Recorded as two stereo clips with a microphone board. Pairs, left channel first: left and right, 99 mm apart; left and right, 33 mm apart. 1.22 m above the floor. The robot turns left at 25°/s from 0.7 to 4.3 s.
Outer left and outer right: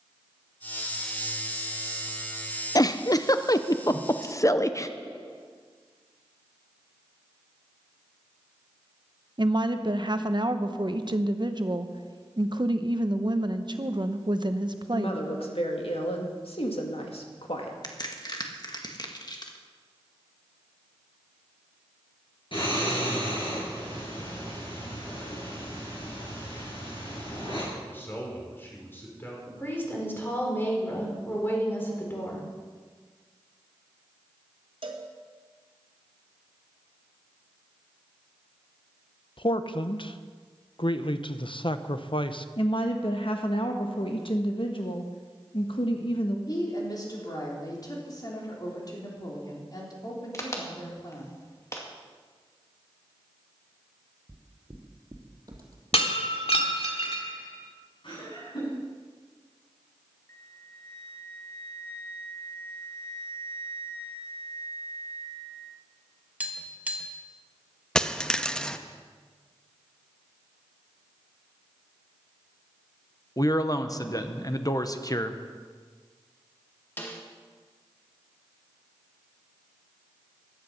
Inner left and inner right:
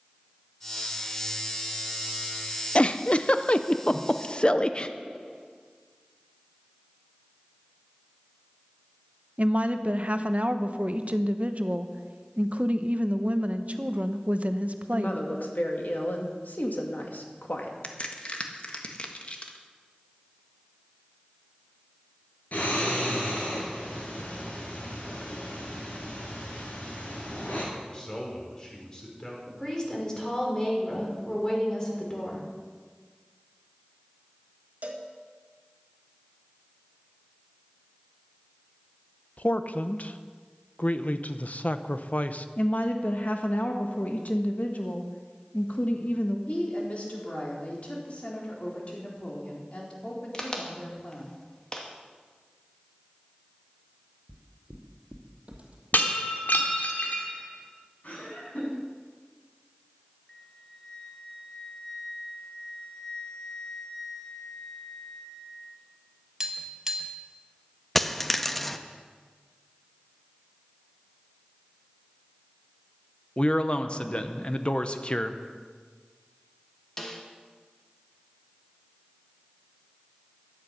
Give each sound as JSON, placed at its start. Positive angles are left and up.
{"t": 2.8, "sound": "a giggle", "side_deg": 40, "distance_m": 0.6}
{"t": 9.4, "sound": "a woman speaking", "side_deg": -50, "distance_m": 1.0}
{"t": 14.9, "sound": "a woman speaking", "side_deg": 75, "distance_m": 2.5}
{"t": 17.8, "sound": "a crack", "side_deg": 45, "distance_m": 1.5}
{"t": 22.5, "sound": "snoring", "side_deg": 60, "distance_m": 8.5}
{"t": 27.7, "sound": "a man speaking", "side_deg": 20, "distance_m": 4.5}
{"t": 29.5, "sound": "a woman speaking", "side_deg": 20, "distance_m": 4.0}
{"t": 34.8, "sound": "a cowbell", "side_deg": -60, "distance_m": 1.7}
{"t": 39.4, "sound": "a man speaking", "side_deg": 55, "distance_m": 0.8}
{"t": 42.6, "sound": "a woman speaking", "side_deg": 60, "distance_m": 1.1}
{"t": 46.5, "sound": "a woman speaking", "side_deg": 40, "distance_m": 4.0}
{"t": 50.3, "sound": "a crack", "side_deg": 30, "distance_m": 2.0}
{"t": 54.3, "sound": "footsteps", "side_deg": -45, "distance_m": 3.0}
{"t": 55.9, "sound": "breaking glass", "side_deg": 75, "distance_m": 2.5}
{"t": 58.0, "sound": "laughter", "side_deg": 55, "distance_m": 8.5}
{"t": 60.3, "sound": "a flute", "side_deg": 25, "distance_m": 1.4}
{"t": 66.4, "sound": "tapping", "side_deg": -15, "distance_m": 1.3}
{"t": 68.0, "sound": "a dropped coin", "side_deg": 10, "distance_m": 0.6}
{"t": 73.4, "sound": "a man speaking", "side_deg": 35, "distance_m": 0.9}
{"t": 77.0, "sound": "a snare drum", "side_deg": 20, "distance_m": 1.8}